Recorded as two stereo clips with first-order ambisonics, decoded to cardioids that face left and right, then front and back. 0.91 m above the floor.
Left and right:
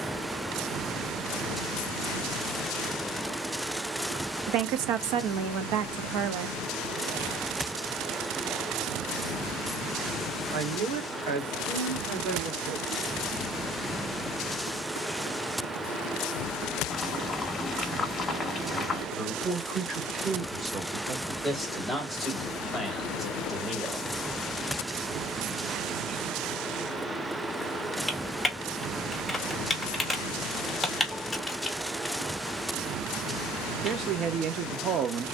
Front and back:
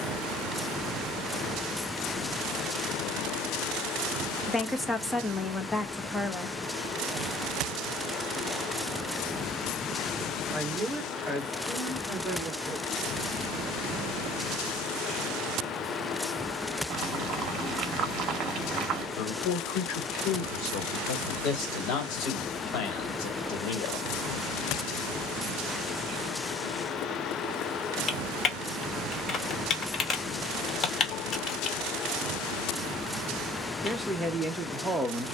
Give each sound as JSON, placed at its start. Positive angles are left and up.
{"t": 4.5, "sound": "a woman speaking", "azimuth_deg": -85, "distance_m": 0.8}
{"t": 10.5, "sound": "a man speaking", "azimuth_deg": -100, "distance_m": 1.6}
{"t": 16.9, "sound": "boiling", "azimuth_deg": 160, "distance_m": 0.7}
{"t": 19.2, "sound": "a man speaking", "azimuth_deg": -20, "distance_m": 1.5}
{"t": 21.3, "sound": "a man speaking", "azimuth_deg": -10, "distance_m": 1.6}
{"t": 28.1, "sound": "typing on a keyboard", "azimuth_deg": 5, "distance_m": 1.0}
{"t": 33.8, "sound": "a man speaking", "azimuth_deg": -100, "distance_m": 0.8}